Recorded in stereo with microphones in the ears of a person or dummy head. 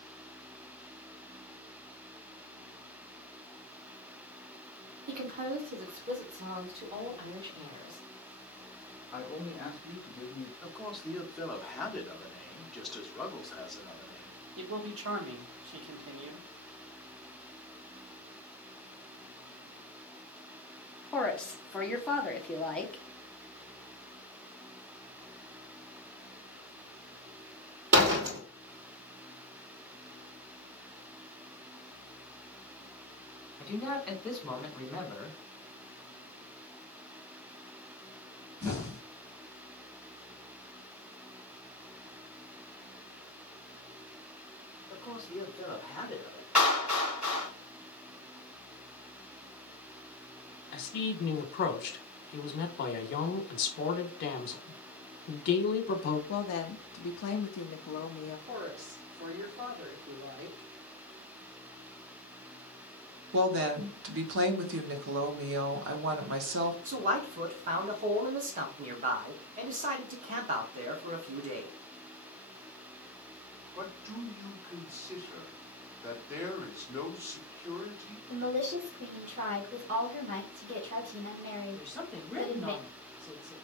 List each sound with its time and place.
5.1 s a woman speaking: 55° right (ahead or behind), 1.1 m; by 8.0 s 20° right (ahead or behind), 2.5 m
9.1 s a man speaking: 5° right (ahead or behind), 0.9 m
10.6 s a man speaking: 5° left (ahead or behind), 1.1 m
14.6 s a man speaking: 75° right (ahead or behind), 1.2 m
21.1 s a woman speaking: 10° left (ahead or behind), 1.0 m
27.9 s a door slam: 55° right (ahead or behind), 1.8 m
33.6 s a man speaking: 5° left (ahead or behind), 2.0 m
38.6 s an explosion: 10° right (ahead or behind), 2.5 m
44.9 s a man speaking: 5° right (ahead or behind), 1.7 m
46.5 s a clap: 5° right (ahead or behind), 2.5 m
50.7 s a man speaking: 55° left (ahead or behind), 1.3 m
56.3 s a woman speaking: 70° left (ahead or behind), 0.6 m
58.5 s a woman speaking: 65° right (ahead or behind), 1.5 m
63.3 s a woman speaking: 70° right (ahead or behind), 1.1 m
66.8 s a man speaking: 40° right (ahead or behind), 1.2 m
73.8 s a man speaking: 10° right (ahead or behind), 1.6 m
78.3 s a woman speaking: 40° right (ahead or behind), 1.8 m
81.7 s a woman speaking: 5° left (ahead or behind), 2.5 m